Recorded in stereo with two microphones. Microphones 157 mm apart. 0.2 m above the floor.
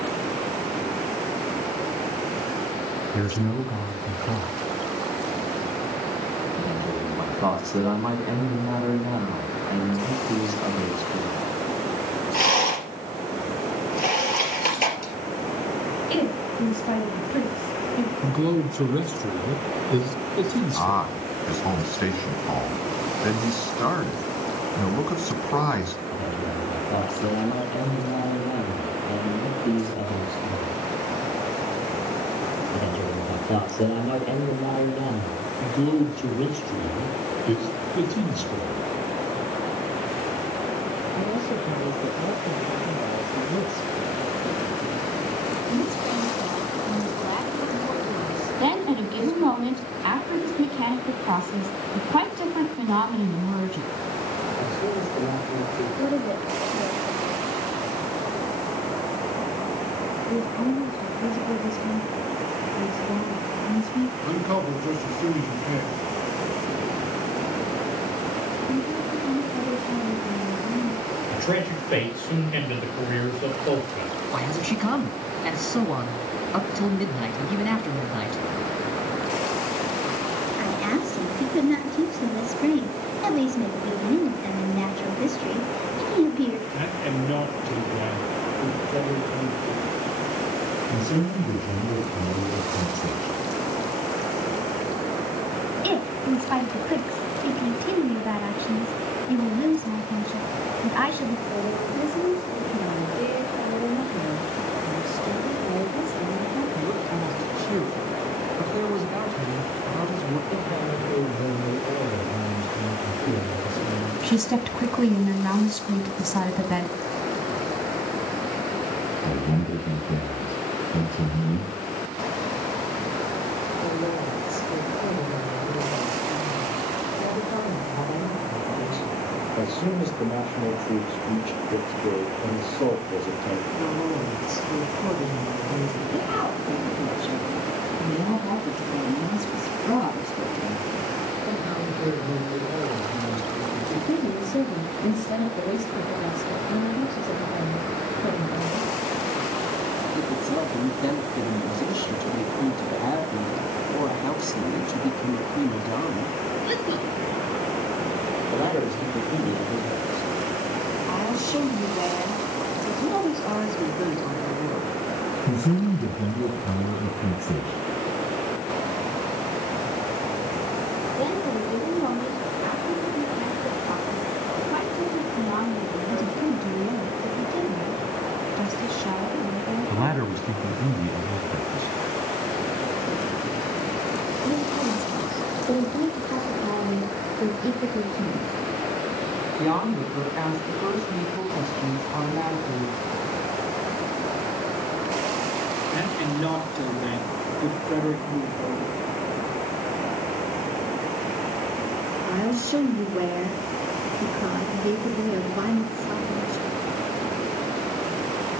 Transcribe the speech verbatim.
There's no God but God. My thoughts that I might end the matter now, and let these others go. It, in spite of the prince, the globe terrestrial is its inside. Ah, his home station, Paul. Then he started, in a look of surprise. My thoughts that I might end the matter now, and let these others go. My thoughts that I might end the matter now. The globe terrestrial is its inside. I also noticed that most of the animals are mixed. Each thing thought on the black was. Then, at a given moment, after this mechanical process, a quite different phenomenon emerges. What is it? If animals are visible this month, is that reminds me? Uncouple just as soon as you can. A tragic fate soon ended the careers of both of them. Why hasn't she come? And so on, up till midnight, and even after midnight. I asked him if he could not teach them this spring, at least make a beginning with them in natural history, and he appeared. I am not too glad. Concerning the general power of consumption. If, in spite of the pricks, you continue your bad actions, you will lose my friendship, and I shall be forward for business if you are a dear fellow in the herd, and a stupid boy that's in the happy. Almost cheerful, but there was about him, about his work of hand. She stepped quickly in and round the street at the side of the bed. I wonder, my friends, don't you know? The lads were pulling on the business. Now the government have any communication. As soon as the national troops reached Vicksburg, an assault was attempted. The lords were putting on the business. Get out, Children. We all have to prepare a monstrous fraud expecting. Somehow the third one will always manage to be the figure is serving instead of the waistcoat of Oscar and the houses of the family, cutting down. If itself a delicate imposition to be appointed Admiral, or a housemaid to become a prima donna. Listen! The latter is independent of his house. I'll show you where. The mother's eyes were bent on her word. Concerning the general power of sensation. Then, at a given moment, after the mechanical process, a quite different phenomenon was going to know to begin with. Just a shower of the latter was thinking only of his breakfast. In the Clemens house, they were going to hospitality with equal routines. The onlooker asked the first needful questions automatically. Then and not till then did Frederick move forward. I'll show you where, he cried, and gave the boy a violent southwest.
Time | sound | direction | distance
3.1 | a man speaking | 25° left (ahead or behind) | 1.5 m
6.6 | a man speaking | 25° right (ahead or behind) | 1.8 m
12.3 | a rattle | 75° left (ahead or behind) | 4 m
16.1 | a woman speaking | 60° left (ahead or behind) | 3 m
18.2 | a man speaking | 30° right (ahead or behind) | 1.3 m
20.7 | a man speaking | 25° left (ahead or behind) | 1.4 m
26.1 | a man speaking | 70° left (ahead or behind) | 5 m
32.7 | a man speaking | 60° left (ahead or behind) | 5 m
35.6 | a man speaking | 45° left (ahead or behind) | 2.5 m
41.2 | a man speaking | 50° left (ahead or behind) | 3 m
45.7 | a woman speaking | 30° left (ahead or behind) | 1.6 m
48.6 | a woman speaking | 35° right (ahead or behind) | 1.4 m
54.6 | a man speaking | 70° left (ahead or behind) | 7 m
56.0 | a woman speaking | 50° left (ahead or behind) | 2.5 m
60.3 | a woman speaking | 25° left (ahead or behind) | 2.5 m
64.2 | a man speaking | 20° right (ahead or behind) | 2.0 m
68.7 | a woman speaking | 10° left (ahead or behind) | 2.0 m
71.3 | a man speaking | 65° left (ahead or behind) | 4 m
74.3 | a man speaking | 5° left (ahead or behind) | 1.3 m
80.6 | a woman speaking | centre (ahead or behind) | 3 m
86.7 | a man speaking | 50° left (ahead or behind) | 2.5 m
90.9 | a man speaking | 55° left (ahead or behind) | 4 m
95.8 | a woman speaking | 15° right (ahead or behind) | 1.3 m
101.5 | a woman speaking | 70° left (ahead or behind) | 4.5 m
106.8 | a man speaking | 25° right (ahead or behind) | 1.6 m
110.5 | a man speaking | 75° left (ahead or behind) | 5.5 m
114.2 | a woman speaking | 5° right (ahead or behind) | 1.2 m
119.2 | a man speaking | 55° left (ahead or behind) | 3.5 m
123.8 | a woman speaking | 75° left (ahead or behind) | 4.5 m
129.6 | a man speaking | 40° left (ahead or behind) | 3.5 m
133.8 | a woman speaking | 5° left (ahead or behind) | 2 m
136.1 | a woman speaking | 5° right (ahead or behind) | 4 m
141.5 | a man speaking | 20° right (ahead or behind) | 2.5 m
144.1 | a woman speaking | 55° left (ahead or behind) | 3 m
150.2 | a woman speaking | 25° left (ahead or behind) | 1.2 m
156.7 | a woman speaking | 65° left (ahead or behind) | 3 m
158.5 | a man speaking | 30° left (ahead or behind) | 5.5 m
161.1 | a woman speaking | 25° left (ahead or behind) | 1.5 m
162.9 | a woman speaking | 5° right (ahead or behind) | 1.1 m
165.5 | a man speaking | 40° left (ahead or behind) | 1.9 m
171.2 | a woman speaking | 50° left (ahead or behind) | 7.5 m
176.1 | a woman speaking | 25° right (ahead or behind) | 1.7 m
179.9 | a man speaking | 20° right (ahead or behind) | 1.3 m
184.4 | a woman speaking | 25° left (ahead or behind) | 4 m
189.6 | a woman speaking | 10° right (ahead or behind) | 1.7 m
195.9 | a man speaking | 5° left (ahead or behind) | 3 m
202.3 | a woman speaking | 20° right (ahead or behind) | 2.5 m